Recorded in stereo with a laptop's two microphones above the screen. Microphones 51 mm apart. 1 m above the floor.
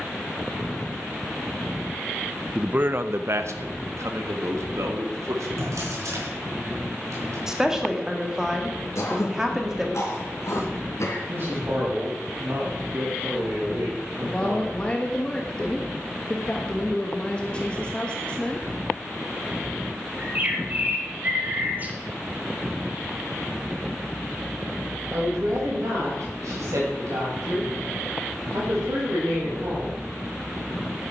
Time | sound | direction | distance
2.5 | a man speaking | 20° right (ahead or behind) | 0.6 m
5.6 | a drawer | 80° right | 5 m
7.5 | a woman speaking | 10° right (ahead or behind) | 1.5 m
8.9 | throat clearing | 65° left (ahead or behind) | 3 m
11.3 | a man speaking | 45° right (ahead or behind) | 6.5 m
14.2 | a woman speaking | 25° left (ahead or behind) | 1.1 m
20.2 | a bird | 35° right (ahead or behind) | 3 m
25.1 | a woman speaking | 80° right | 6.5 m